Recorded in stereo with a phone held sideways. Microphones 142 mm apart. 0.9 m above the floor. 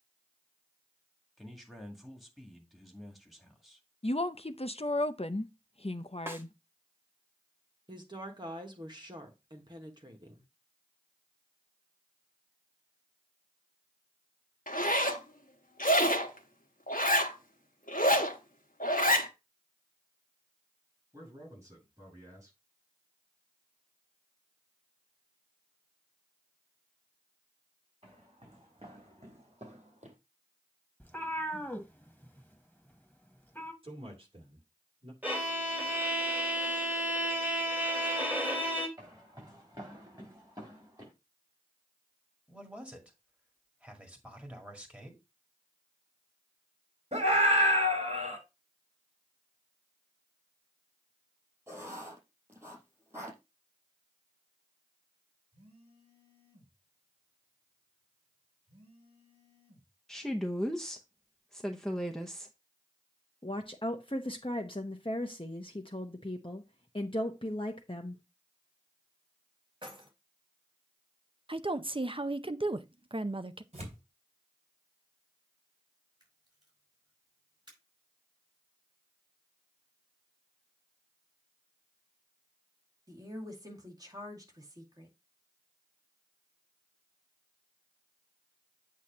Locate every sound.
1.4 s a man speaking: centre (ahead or behind), 2 m
4.0 s a woman speaking: 45° left (ahead or behind), 0.6 m
6.3 s a snare drum: 15° right (ahead or behind), 1.3 m
7.9 s a woman speaking: 30° right (ahead or behind), 1.4 m
14.7 s a zipper: 75° left (ahead or behind), 1.0 m
21.1 s a man speaking: 20° right (ahead or behind), 5.5 m
28.0 s footsteps: 40° right (ahead or behind), 4.5 m; by 30.2 s 55° right (ahead or behind), 1.8 m
31.0 s a cat meowing: 15° left (ahead or behind), 1.1 m
33.8 s a man speaking: 45° right (ahead or behind), 2.5 m
35.2 s a violin: 15° right (ahead or behind), 2.5 m
39.0 s footsteps: 25° right (ahead or behind), 5 m
42.5 s a man speaking: 10° right (ahead or behind), 1.9 m
47.1 s a scream: 45° right (ahead or behind), 3 m
51.7 s writing: 20° right (ahead or behind), 5 m
55.5 s a phone buzzing: 45° right (ahead or behind), 4 m
60.1 s a woman speaking: 5° left (ahead or behind), 0.7 m
63.4 s a woman speaking: 40° left (ahead or behind), 0.8 m
69.8 s keys jangling: 35° right (ahead or behind), 2 m
71.5 s a woman speaking: 40° right (ahead or behind), 0.6 m
73.7 s tearing paper: 50° right (ahead or behind), 3 m
76.2 s a camera shutter: 30° right (ahead or behind), 4.5 m
83.1 s a woman speaking: 25° right (ahead or behind), 2 m